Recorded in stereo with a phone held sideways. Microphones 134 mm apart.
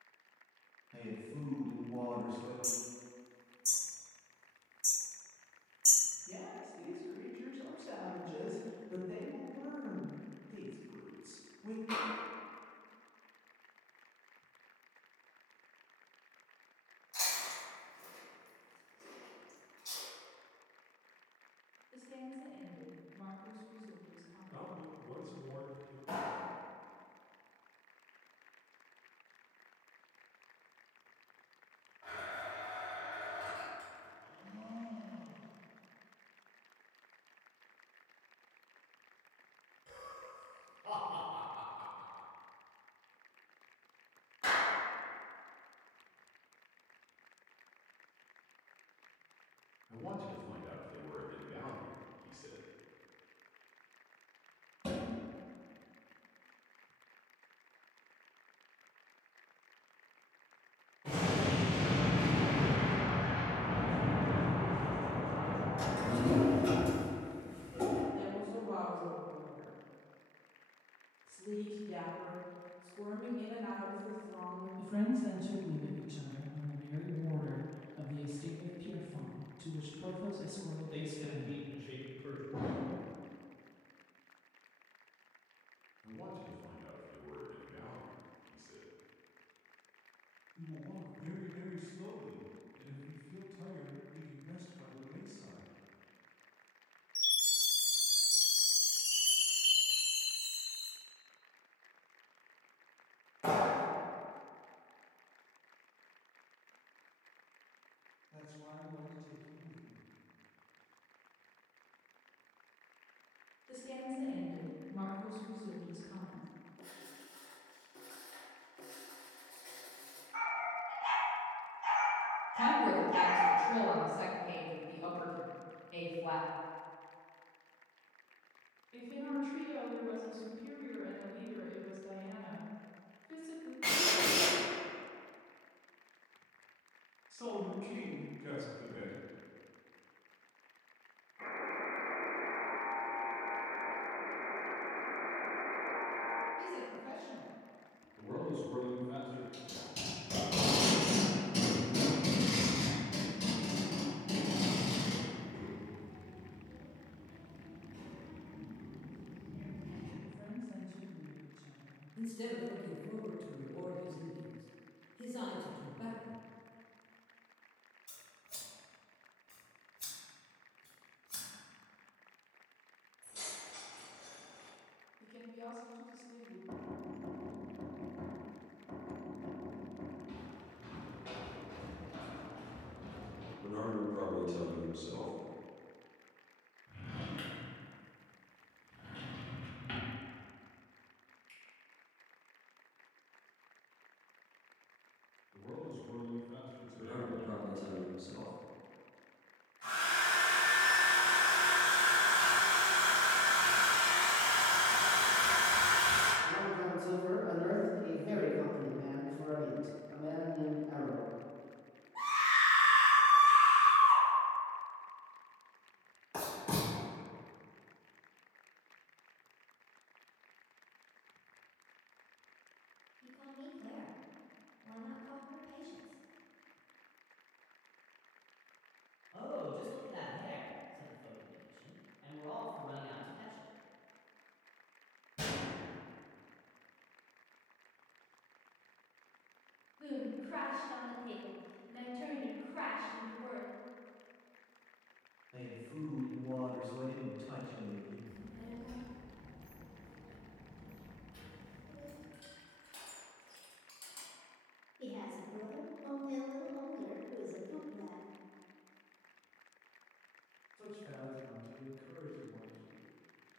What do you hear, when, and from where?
0.9 s a man speaking: 5° right (ahead or behind), 1.3 m
2.6 s hammering: 30° right (ahead or behind), 1.1 m
6.3 s a woman speaking: 15° right (ahead or behind), 0.5 m
11.9 s tapping: 5° right (ahead or behind), 1.1 m
17.1 s chewing: 25° left (ahead or behind), 1.2 m
21.9 s a woman speaking: centre (ahead or behind), 1.1 m
24.5 s a man speaking: 60° left (ahead or behind), 1.0 m
26.1 s a clap: 25° left (ahead or behind), 0.8 m
32.0 s a blender: 5° right (ahead or behind), 1.3 m
34.1 s a blender: 25° right (ahead or behind), 0.6 m
39.9 s laughter: 75° right (ahead or behind), 0.7 m
44.4 s a clap: 40° left (ahead or behind), 0.8 m
49.9 s a man speaking: 10° left (ahead or behind), 0.8 m
54.8 s a thud: 40° right (ahead or behind), 1.3 m
61.0 s an explosion: 40° left (ahead or behind), 1.2 m
65.8 s a drawer: 15° right (ahead or behind), 1.1 m
68.1 s a woman speaking: 35° left (ahead or behind), 0.6 m
74.8 s a woman speaking: 5° right (ahead or behind), 1.4 m
80.9 s a man speaking: 5° left (ahead or behind), 0.6 m
82.5 s a thud: 25° left (ahead or behind), 0.5 m
86.0 s a man speaking: 15° right (ahead or behind), 0.5 m
90.5 s a man speaking: 20° left (ahead or behind), 1.3 m
97.2 s a chime: 30° left (ahead or behind), 0.9 m
103.4 s a clap: 20° left (ahead or behind), 0.7 m
108.3 s a man speaking: 50° left (ahead or behind), 1.5 m
113.7 s a woman speaking: 20° left (ahead or behind), 0.9 m
116.8 s writing: 70° left (ahead or behind), 0.6 m
120.3 s a dog barking: 50° right (ahead or behind), 0.8 m
122.5 s a woman speaking: 60° left (ahead or behind), 0.6 m
128.9 s a woman speaking: 40° left (ahead or behind), 0.9 m
133.8 s a drill: 10° left (ahead or behind), 0.7 m
137.3 s a man speaking: 20° right (ahead or behind), 0.6 m
141.4 s a buzzer: 5° right (ahead or behind), 1.4 m
146.6 s a woman speaking: 60° left (ahead or behind), 1.0 m
148.2 s a man speaking: 50° left (ahead or behind), 1.1 m
149.5 s tape being pulled: 50° left (ahead or behind), 1.5 m
155.3 s a child speaking: 70° right (ahead or behind), 0.5 m
160.2 s a woman speaking: 25° left (ahead or behind), 1.2 m
162.2 s a man speaking: 40° left (ahead or behind), 0.5 m
168.1 s scissors: 5° left (ahead or behind), 0.7 m
173.2 s keys jangling: 50° left (ahead or behind), 1.2 m
175.2 s a woman speaking: 60° left (ahead or behind), 0.5 m
176.7 s knocking: 30° left (ahead or behind), 1.2 m
180.3 s footsteps: centre (ahead or behind), 1.3 m; by 183.5 s 35° left (ahead or behind), 1.5 m
183.6 s a man speaking: 65° right (ahead or behind), 0.9 m
186.9 s a drawer: 15° left (ahead or behind), 0.6 m
191.5 s a finger snap: 60° right (ahead or behind), 0.8 m
195.5 s a man speaking: 20° left (ahead or behind), 1.3 m
197.0 s a man speaking: 10° right (ahead or behind), 1.4 m
199.8 s a hair dryer: 35° left (ahead or behind), 1.2 m
206.4 s a man speaking: centre (ahead or behind), 0.7 m
212.2 s a scream: 40° right (ahead or behind), 0.8 m
216.3 s writing: 15° left (ahead or behind), 1.1 m
223.2 s a woman speaking: 50° left (ahead or behind), 1.4 m
229.3 s a man speaking: 40° left (ahead or behind), 1.2 m
235.4 s a gunshot: 65° left (ahead or behind), 1.2 m
240.0 s a woman speaking: 10° right (ahead or behind), 1.2 m
245.5 s a man speaking: 10° left (ahead or behind), 1.0 m
248.3 s a child speaking: 85° left, 0.9 m
252.3 s crushing: 40° left (ahead or behind), 0.6 m
255.0 s a woman speaking: 60° left (ahead or behind), 0.8 m
260.8 s a man speaking: 5° left (ahead or behind), 1.1 m